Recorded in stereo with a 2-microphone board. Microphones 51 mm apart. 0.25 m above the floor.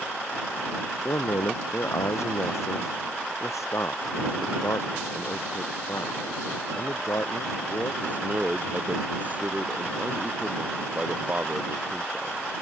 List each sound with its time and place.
1.1 s a man speaking: 75° left (ahead or behind)
8.0 s a man speaking: 35° right (ahead or behind)